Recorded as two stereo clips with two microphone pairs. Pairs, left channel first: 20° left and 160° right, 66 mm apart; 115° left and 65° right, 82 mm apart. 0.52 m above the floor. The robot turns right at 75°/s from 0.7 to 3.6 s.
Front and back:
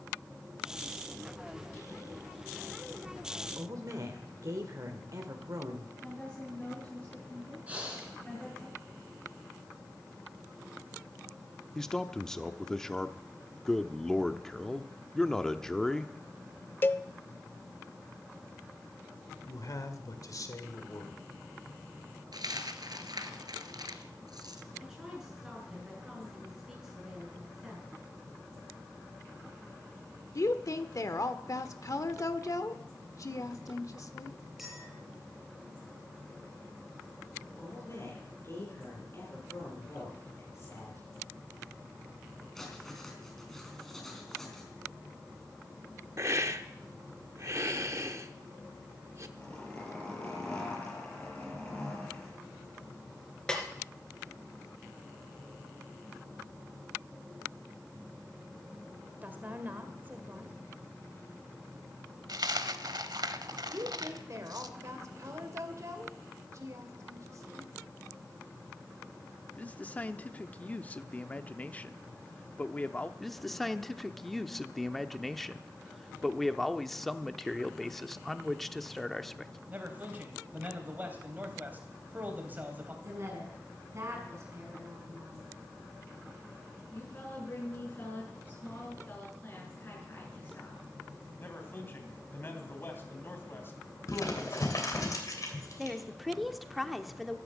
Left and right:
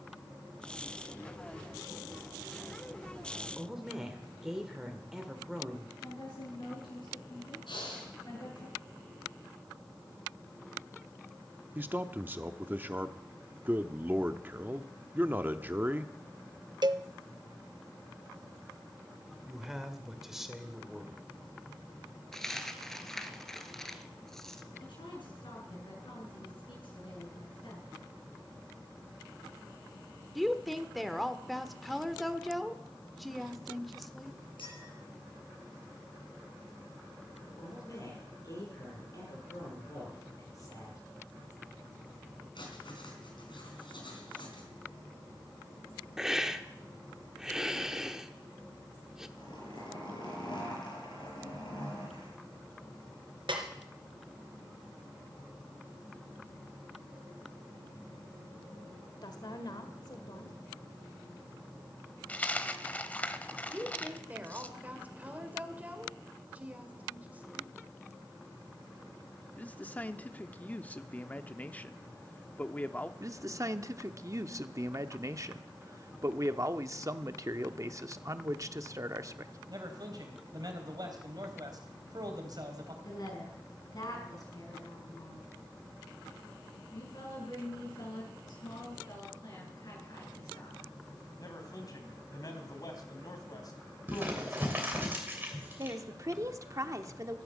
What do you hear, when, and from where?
3.4 s a woman speaking: 160° right, 1.7 m; by 5.9 s 145° right, 1.7 m
6.0 s a woman speaking: 95° left, 8.5 m
7.7 s breathing: 135° left, 4 m
11.8 s a man speaking: 50° right, 0.8 m
16.8 s a cowbell: 35° right, 0.5 m
19.4 s a man speaking: 20° left, 2 m
22.3 s a dropped coin: 155° right, 1.5 m
24.8 s a woman speaking: 120° left, 8 m
30.4 s a woman speaking: 25° left, 1.1 m
34.6 s a clink: 115° left, 6.5 m
37.5 s a woman speaking: 70° left, 10 m
42.5 s writing: 105° left, 4 m
46.2 s a hiss: 145° right, 0.9 m
49.4 s a zipper: 90° left, 6.5 m
53.5 s a snare drum: 55° right, 3 m
59.2 s a woman speaking: 145° left, 1.5 m
62.3 s a dropped coin: 170° right, 1.0 m
63.7 s a woman speaking: 130° right, 2.5 m
69.6 s a man speaking: 65° left, 0.7 m
73.2 s a man speaking: 60° right, 0.8 m
79.7 s a man speaking: 95° right, 3.5 m
83.0 s a woman speaking: 155° left, 6 m
86.9 s a woman speaking: 80° left, 8 m
91.4 s a man speaking: 80° left, 3 m
94.1 s crumpling: straight ahead, 3 m
95.8 s a woman speaking: 65° right, 1.1 m